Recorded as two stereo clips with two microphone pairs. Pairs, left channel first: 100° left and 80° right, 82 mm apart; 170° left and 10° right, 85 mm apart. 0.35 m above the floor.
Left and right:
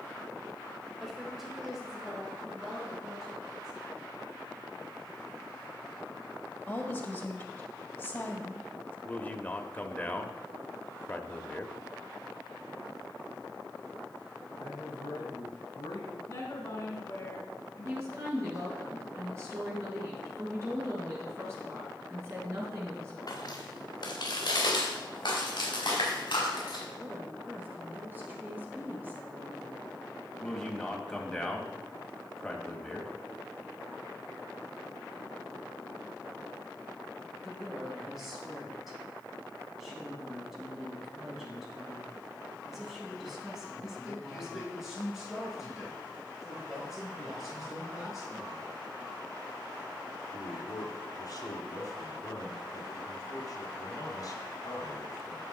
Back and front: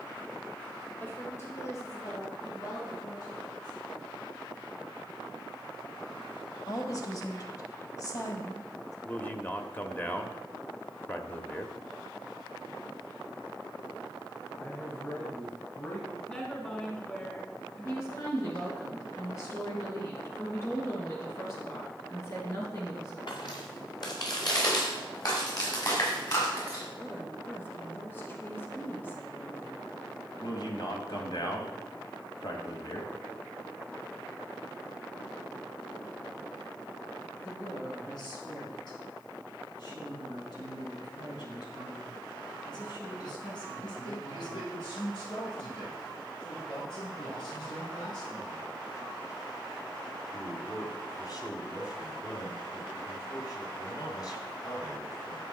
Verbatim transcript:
but for particulars as well on development projects. All was deserted, silent. Will you not come down? Cried Bluebeard. I have read you. Never mind where. He was kindly welcomed, and the story relieved, for we told only the first part, and said nothing of his plan. Will you not come down? Cried Bluebeard. The girl was spirit. She moved to move urgent on, as if she would discuss his business. They will soon start today, for the buds and blossoms don't last long. We work for so rough and burning that the unfortunate one of us are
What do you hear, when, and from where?
1.0 s a woman speaking: 165° right, 1.5 m; by 3.8 s 160° right, 3.5 m
6.7 s a woman speaking: 160° left, 1.2 m
9.1 s a man speaking: 140° left, 0.9 m
14.5 s a man speaking: 115° left, 4 m
16.3 s a woman speaking: 100° left, 1.8 m
17.9 s a woman speaking: 135° right, 4 m
23.3 s footsteps: 140° left, 2 m; by 26.8 s 125° left, 7 m
27.0 s a woman speaking: 135° right, 1.5 m
30.4 s a man speaking: 175° right, 1.9 m
37.4 s a woman speaking: 165° right, 3.5 m
43.8 s a man speaking: 165° right, 5.5 m
50.3 s a man speaking: 140° left, 2 m